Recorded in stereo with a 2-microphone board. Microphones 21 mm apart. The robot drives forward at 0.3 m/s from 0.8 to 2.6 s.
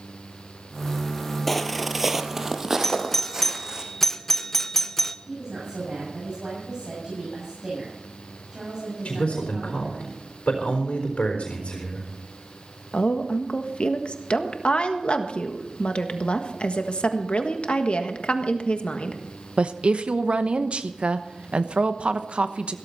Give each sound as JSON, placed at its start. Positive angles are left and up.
{"t": 1.5, "sound": "footsteps", "side_deg": 5, "distance_m": 1.2}
{"t": 2.8, "sound": "a doorbell", "side_deg": 10, "distance_m": 0.6}
{"t": 5.3, "sound": "a woman speaking", "side_deg": -40, "distance_m": 7.0}
{"t": 9.1, "sound": "a man speaking", "side_deg": 70, "distance_m": 4.0}
{"t": 12.9, "sound": "a woman speaking", "side_deg": 60, "distance_m": 1.5}
{"t": 19.6, "sound": "a woman speaking", "side_deg": -65, "distance_m": 0.9}